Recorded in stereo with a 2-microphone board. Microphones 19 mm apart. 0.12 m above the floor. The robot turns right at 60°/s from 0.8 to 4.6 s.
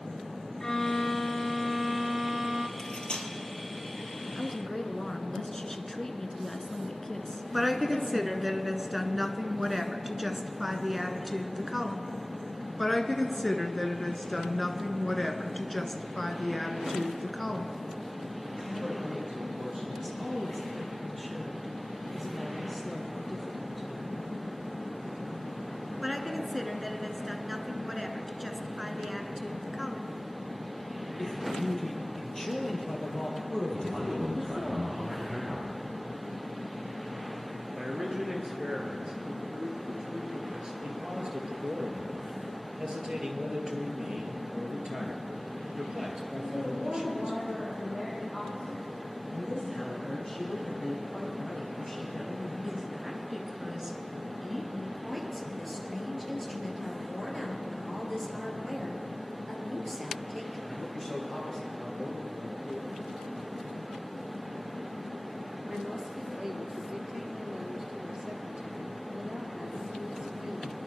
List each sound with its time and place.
0.6 s a violin: 135° left, 0.7 m; by 2.7 s 115° right, 0.7 m
2.8 s cutlery clinking: 50° left (ahead or behind), 1.6 m; by 3.3 s 65° left (ahead or behind), 1.6 m
4.3 s a woman speaking: 25° left (ahead or behind), 1.1 m; by 8.5 s 20° left (ahead or behind), 1.1 m
7.5 s a woman speaking: 15° right (ahead or behind), 1.1 m
12.8 s a woman speaking: 15° left (ahead or behind), 1.2 m
18.6 s a man speaking: 60° right (ahead or behind), 6.5 m
19.9 s a woman speaking: 5° left (ahead or behind), 1.9 m
26.0 s a woman speaking: 10° right (ahead or behind), 1.2 m
31.2 s a man speaking: 40° left (ahead or behind), 3 m
33.7 s a man speaking: 55° right (ahead or behind), 3 m
37.8 s a man speaking: 40° right (ahead or behind), 2.5 m
40.8 s a man speaking: 55° right (ahead or behind), 2.5 m
46.4 s a woman speaking: 5° left (ahead or behind), 4.5 m
49.3 s a woman speaking: 55° left (ahead or behind), 6 m
52.6 s a woman speaking: 25° right (ahead or behind), 1.7 m
54.7 s a woman speaking: 10° left (ahead or behind), 3 m
60.7 s a man speaking: 25° left (ahead or behind), 6.5 m
65.7 s a woman speaking: 50° right (ahead or behind), 2.5 m